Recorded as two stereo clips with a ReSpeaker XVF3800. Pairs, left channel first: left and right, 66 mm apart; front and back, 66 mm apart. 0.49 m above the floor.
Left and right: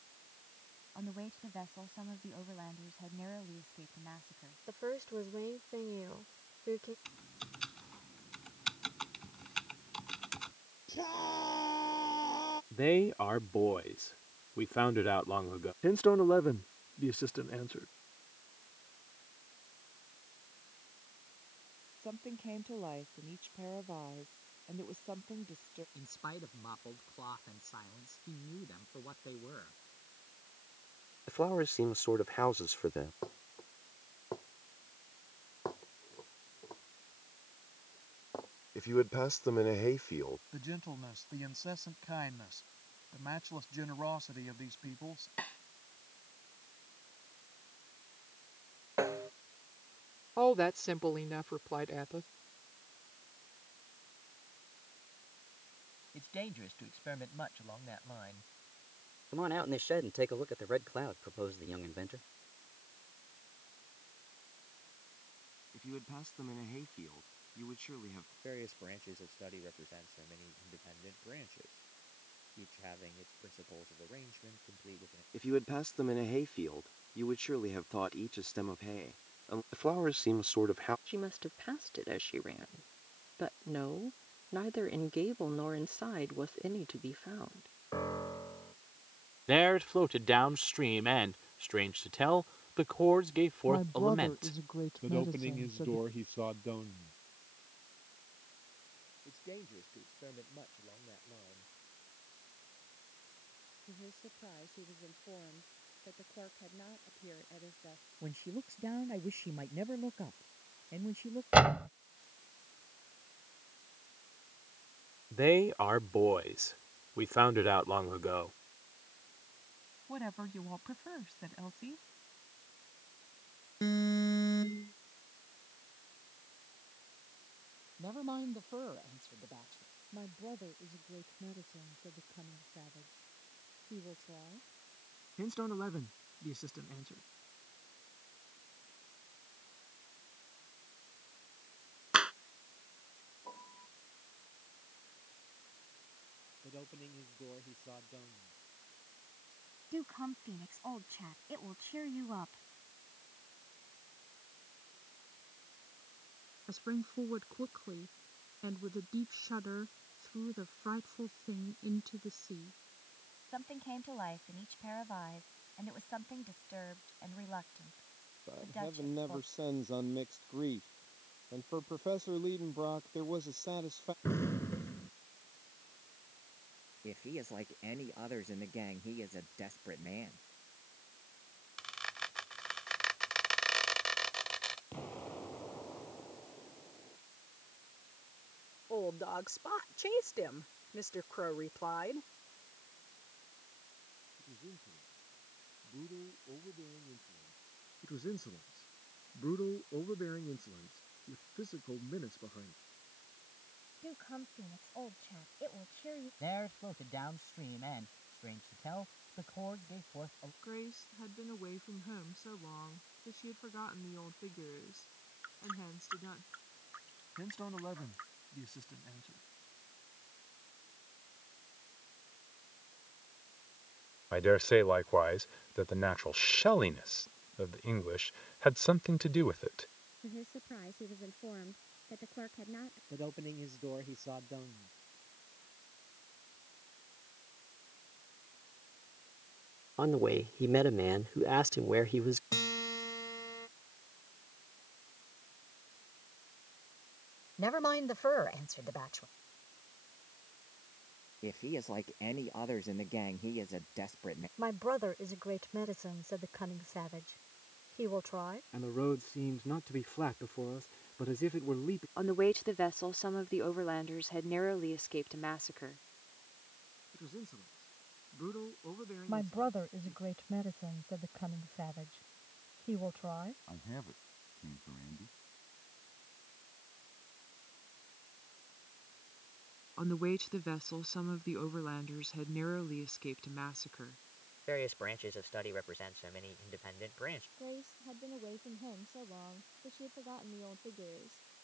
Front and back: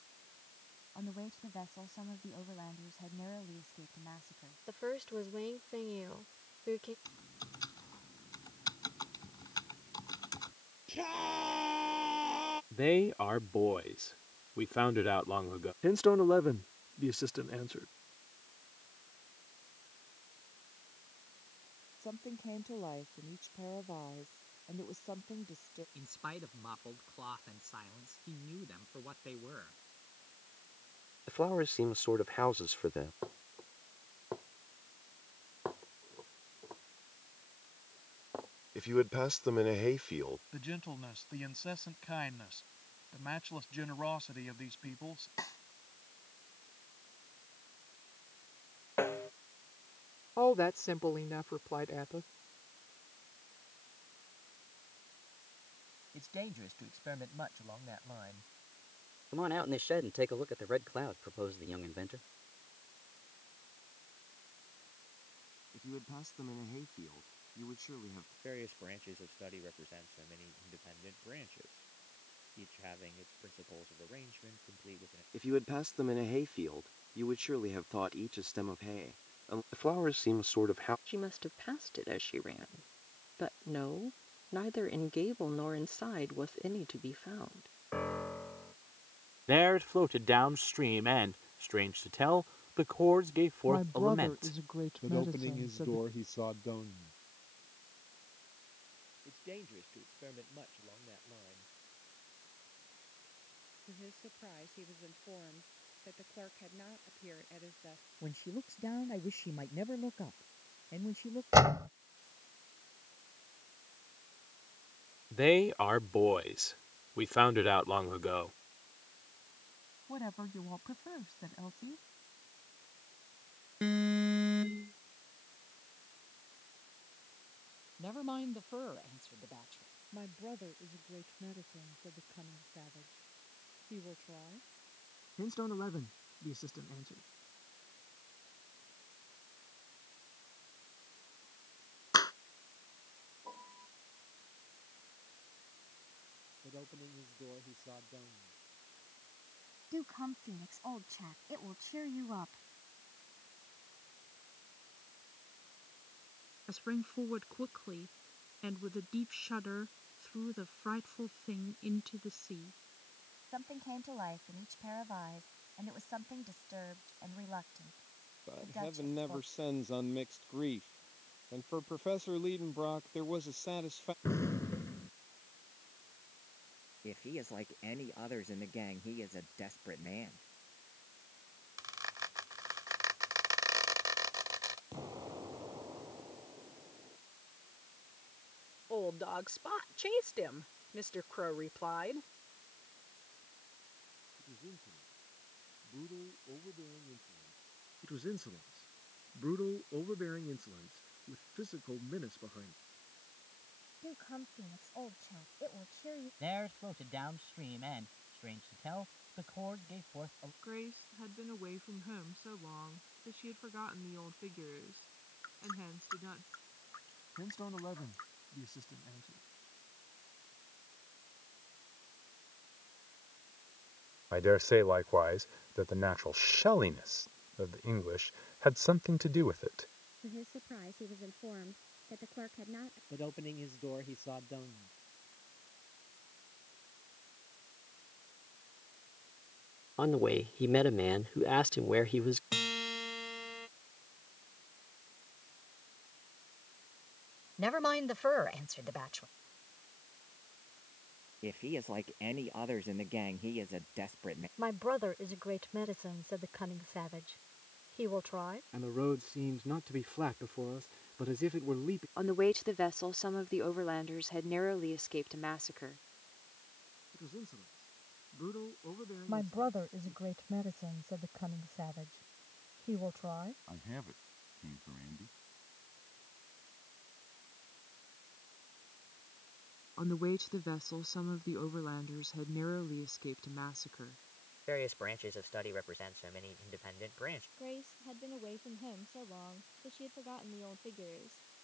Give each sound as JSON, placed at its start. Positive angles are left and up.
{"t": 0.9, "sound": "a woman speaking", "azimuth_deg": -20}
{"t": 4.7, "sound": "a woman speaking", "azimuth_deg": -95}
{"t": 7.0, "sound": "typing on a keyboard", "azimuth_deg": 10}
{"t": 10.9, "sound": "a scream", "azimuth_deg": 100}
{"t": 12.7, "sound": "a man speaking", "azimuth_deg": 60}
{"t": 15.8, "sound": "a man speaking", "azimuth_deg": 100}
{"t": 22.0, "sound": "a woman speaking", "azimuth_deg": -30}
{"t": 25.9, "sound": "a man speaking", "azimuth_deg": 100}
{"t": 31.3, "sound": "a man speaking", "azimuth_deg": 55}
{"t": 33.2, "sound": "dishes clattering", "azimuth_deg": 115}
{"t": 38.8, "sound": "a man speaking", "azimuth_deg": 100}
{"t": 40.5, "sound": "a man speaking", "azimuth_deg": -75}
{"t": 45.4, "sound": "a snare drum", "azimuth_deg": 25}
{"t": 49.0, "sound": "a snare drum", "azimuth_deg": -50}
{"t": 50.4, "sound": "a woman speaking", "azimuth_deg": 5}
{"t": 56.1, "sound": "a man speaking", "azimuth_deg": 150}
{"t": 59.3, "sound": "a man speaking", "azimuth_deg": -130}
{"t": 65.7, "sound": "a man speaking", "azimuth_deg": 15}
{"t": 68.4, "sound": "a man speaking", "azimuth_deg": -125}
{"t": 75.3, "sound": "a man speaking", "azimuth_deg": 140}
{"t": 79.7, "sound": "a man speaking", "azimuth_deg": -40}
{"t": 81.1, "sound": "a woman speaking", "azimuth_deg": -50}
{"t": 87.9, "sound": "a piano", "azimuth_deg": 70}
{"t": 89.5, "sound": "a man speaking", "azimuth_deg": -160}
{"t": 93.7, "sound": "a woman speaking", "azimuth_deg": 100}
{"t": 95.0, "sound": "a man speaking", "azimuth_deg": -25}
{"t": 99.2, "sound": "a man speaking", "azimuth_deg": 115}
{"t": 103.9, "sound": "a woman speaking", "azimuth_deg": 75}
{"t": 108.2, "sound": "a man speaking", "azimuth_deg": -45}
{"t": 111.5, "sound": "a door slam", "azimuth_deg": -155}
{"t": 115.3, "sound": "a man speaking", "azimuth_deg": -95}
{"t": 120.1, "sound": "a woman speaking", "azimuth_deg": 0}
{"t": 123.8, "sound": "an alarm", "azimuth_deg": 105}
{"t": 128.0, "sound": "a woman speaking", "azimuth_deg": -85}
{"t": 130.1, "sound": "a woman speaking", "azimuth_deg": -110}
{"t": 135.4, "sound": "a man speaking", "azimuth_deg": -5}
{"t": 142.1, "sound": "a clap", "azimuth_deg": -15}
{"t": 143.4, "sound": "a piano", "azimuth_deg": 115}
{"t": 146.6, "sound": "a man speaking", "azimuth_deg": 165}
{"t": 149.9, "sound": "a woman speaking", "azimuth_deg": -145}
{"t": 156.7, "sound": "a woman speaking", "azimuth_deg": -95}
{"t": 163.5, "sound": "a woman speaking", "azimuth_deg": 150}
{"t": 168.5, "sound": "a man speaking", "azimuth_deg": -90}
{"t": 174.2, "sound": "an explosion", "azimuth_deg": 45}
{"t": 177.0, "sound": "a man speaking", "azimuth_deg": -45}
{"t": 181.8, "sound": "a squeak", "azimuth_deg": 170}
{"t": 184.9, "sound": "an explosion", "azimuth_deg": 155}
{"t": 188.9, "sound": "a woman speaking", "azimuth_deg": 70}
{"t": 194.4, "sound": "a man speaking", "azimuth_deg": -90}
{"t": 198.0, "sound": "a man speaking", "azimuth_deg": 95}
{"t": 204.0, "sound": "a woman speaking", "azimuth_deg": 35}
{"t": 206.4, "sound": "a man speaking", "azimuth_deg": 115}
{"t": 210.6, "sound": "a woman speaking", "azimuth_deg": 120}
{"t": 215.4, "sound": "a running tap", "azimuth_deg": -30}
{"t": 217.4, "sound": "a man speaking", "azimuth_deg": 10}
{"t": 224.3, "sound": "a man speaking", "azimuth_deg": 165}
{"t": 230.2, "sound": "a woman speaking", "azimuth_deg": 135}
{"t": 233.1, "sound": "a man speaking", "azimuth_deg": -55}
{"t": 240.0, "sound": "a man speaking", "azimuth_deg": -65}
{"t": 242.5, "sound": "a guitar", "azimuth_deg": 95}
{"t": 247.6, "sound": "a woman speaking", "azimuth_deg": 85}
{"t": 251.4, "sound": "a man speaking", "azimuth_deg": 125}
{"t": 254.6, "sound": "a woman speaking", "azimuth_deg": -120}
{"t": 258.7, "sound": "a man speaking", "azimuth_deg": 125}
{"t": 262.2, "sound": "a woman speaking", "azimuth_deg": 55}
{"t": 267.1, "sound": "a man speaking", "azimuth_deg": 5}
{"t": 269.3, "sound": "a woman speaking", "azimuth_deg": -150}
{"t": 273.7, "sound": "a man speaking", "azimuth_deg": 105}
{"t": 280.0, "sound": "a woman speaking", "azimuth_deg": 10}
{"t": 284.7, "sound": "a man speaking", "azimuth_deg": 40}
{"t": 287.6, "sound": "a woman speaking", "azimuth_deg": -80}